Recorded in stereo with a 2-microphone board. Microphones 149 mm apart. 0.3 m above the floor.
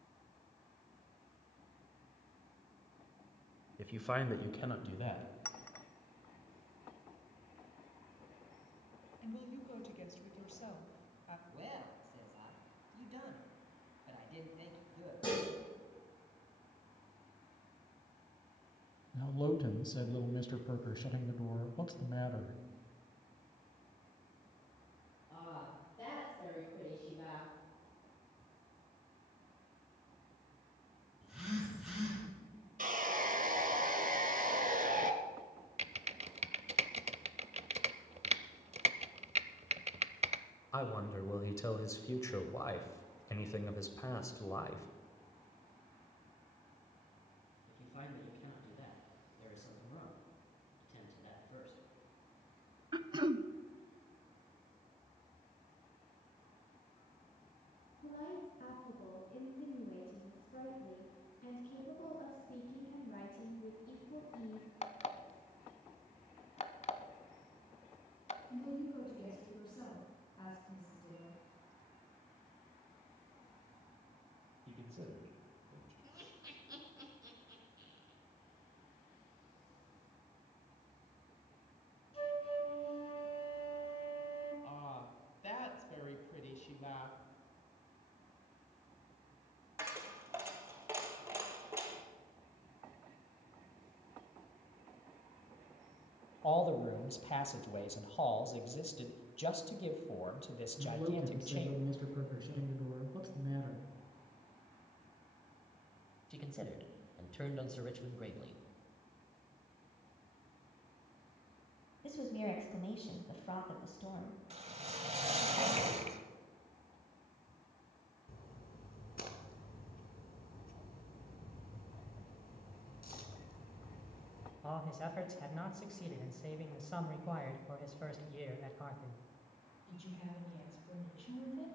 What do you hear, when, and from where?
3.8 s a man speaking: 15° right (ahead or behind), 0.9 m; by 5.2 s 50° left (ahead or behind), 1.6 m
5.5 s a clink: 15° left (ahead or behind), 0.9 m
9.2 s a woman speaking: 45° left (ahead or behind), 1.8 m
11.5 s a man speaking: 45° right (ahead or behind), 2.5 m
15.2 s dishes clattering: 35° left (ahead or behind), 8.5 m
19.1 s a man speaking: 30° left (ahead or behind), 1.4 m
25.3 s a woman speaking: 20° left (ahead or behind), 7 m
31.2 s a phone buzzing: 5° right (ahead or behind), 4.5 m
32.8 s sawing: 60° right (ahead or behind), 1.2 m
35.8 s typing on a keyboard: 45° right (ahead or behind), 0.5 m
40.7 s a man speaking: 20° left (ahead or behind), 1.3 m
47.7 s a man speaking: 50° left (ahead or behind), 3.5 m
52.9 s throat clearing: 30° right (ahead or behind), 0.5 m
58.0 s a woman speaking: 75° left (ahead or behind), 2.5 m
64.8 s an alarm clock: 45° left (ahead or behind), 0.9 m
68.5 s a woman speaking: 30° left (ahead or behind), 3.5 m
74.7 s a man speaking: 40° right (ahead or behind), 7.5 m
76.0 s laughter: 25° right (ahead or behind), 5 m
82.1 s a flute: 40° left (ahead or behind), 2 m
84.6 s a woman speaking: 50° left (ahead or behind), 2 m
89.8 s a dropped coin: 15° right (ahead or behind), 1.6 m
96.4 s a man speaking: 40° left (ahead or behind), 1.3 m
100.8 s a man speaking: 30° right (ahead or behind), 3 m
106.3 s a man speaking: 5° left (ahead or behind), 1.7 m
112.0 s a woman speaking: 40° left (ahead or behind), 1.4 m
114.5 s a whoosh: 45° right (ahead or behind), 1.1 m
118.3 s a splash: 75° left (ahead or behind), 1.6 m
124.6 s a man speaking: 5° left (ahead or behind), 1.5 m
129.9 s a woman speaking: 40° left (ahead or behind), 7.5 m